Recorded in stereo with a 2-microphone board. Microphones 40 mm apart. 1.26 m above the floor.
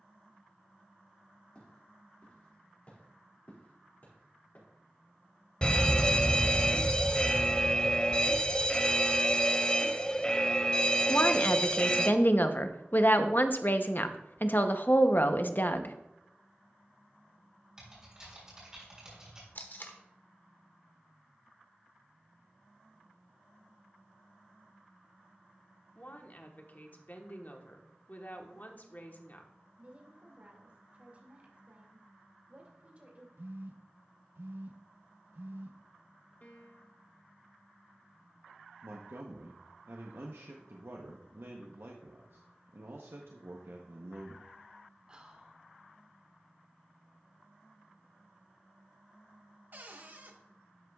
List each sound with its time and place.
1.6 s footsteps: 25° left (ahead or behind), 4.5 m; by 4.7 s 50° left (ahead or behind), 5 m
5.6 s a fire alarm: 25° left (ahead or behind), 0.9 m
11.1 s a woman speaking: 50° left (ahead or behind), 0.7 m
17.8 s typing on a keyboard: 15° right (ahead or behind), 4 m
19.6 s tape being pulled: 55° left (ahead or behind), 1.1 m
25.9 s a woman speaking: 45° left (ahead or behind), 1.1 m
29.8 s a woman speaking: 35° right (ahead or behind), 2 m
33.4 s a phone buzzing: 65° right (ahead or behind), 0.9 m
36.4 s a piano: 45° left (ahead or behind), 0.9 m
38.8 s a man speaking: 80° right, 0.8 m
45.1 s whispering: 25° right (ahead or behind), 1.5 m
49.7 s a cupboard door: 50° right (ahead or behind), 1.0 m